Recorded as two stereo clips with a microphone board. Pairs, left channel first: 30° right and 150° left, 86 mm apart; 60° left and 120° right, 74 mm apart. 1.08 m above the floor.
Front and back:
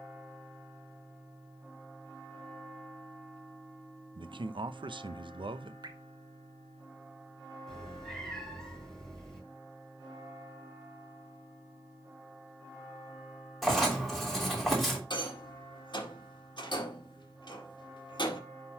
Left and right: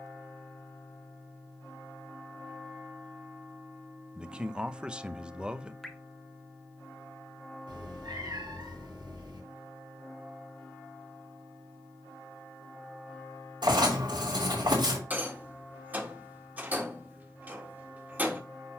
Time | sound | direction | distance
4.2 | a man speaking | 160° left | 0.7 m
5.8 | dripping | 145° left | 1.0 m
7.7 | a cat meowing | 110° right | 5 m
13.6 | writing | 115° right | 3 m
15.1 | a rattle | 55° right | 1.4 m